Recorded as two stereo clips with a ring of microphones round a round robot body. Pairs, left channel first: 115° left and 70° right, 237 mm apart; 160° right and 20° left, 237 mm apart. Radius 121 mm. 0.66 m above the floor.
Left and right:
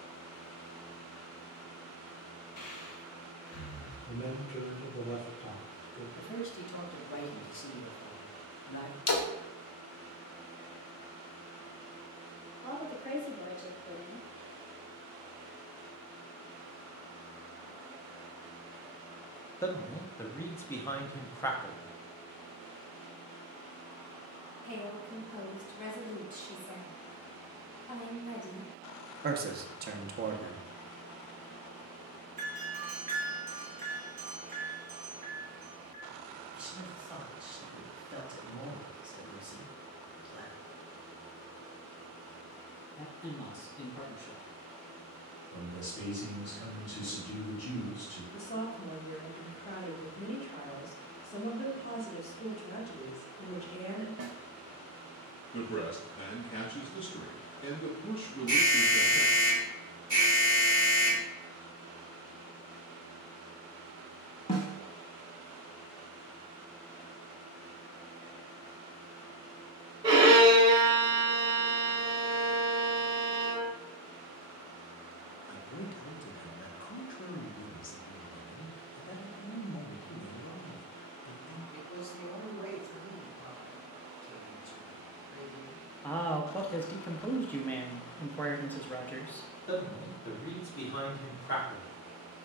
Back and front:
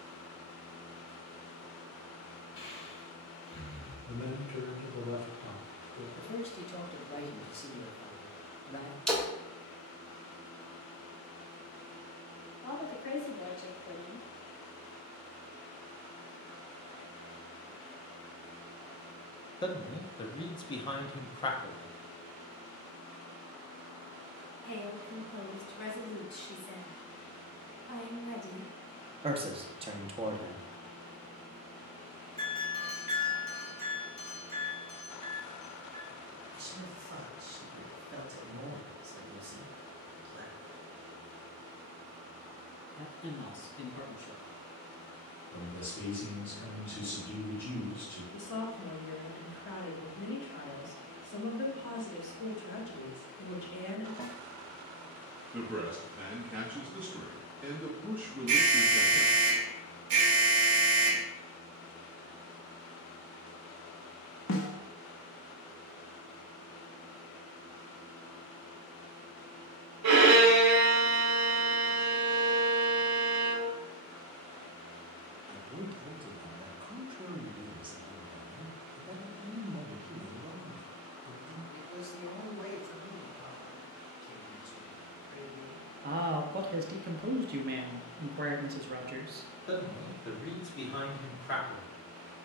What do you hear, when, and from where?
2.6 s breathing: 135° left, 0.7 m
4.0 s a man speaking: 175° left, 1.7 m
6.2 s a man speaking: 140° left, 1.0 m
9.1 s a splash: 115° left, 0.8 m
12.6 s a woman speaking: 170° left, 2.5 m
19.6 s a man speaking: 175° left, 0.5 m
24.6 s a woman speaking: 165° left, 2 m
29.2 s a man speaking: 35° right, 0.6 m
32.4 s a doorbell: 95° right, 1.3 m
36.5 s a man speaking: 15° left, 1.5 m
43.0 s a man speaking: 165° left, 2.5 m
45.5 s a man speaking: 135° left, 2 m
48.3 s a woman speaking: 175° left, 1.5 m
54.2 s a snare drum: 85° right, 0.7 m
55.5 s a man speaking: 95° left, 0.8 m
58.5 s an alarm: 40° left, 1.2 m
64.5 s a snare drum: straight behind, 0.7 m
70.0 s a violin: 5° left, 0.8 m
75.5 s a man speaking: 90° left, 0.8 m
81.7 s a man speaking: 175° left, 1.9 m
86.0 s a man speaking: 35° left, 0.7 m
89.7 s a man speaking: 160° left, 1.8 m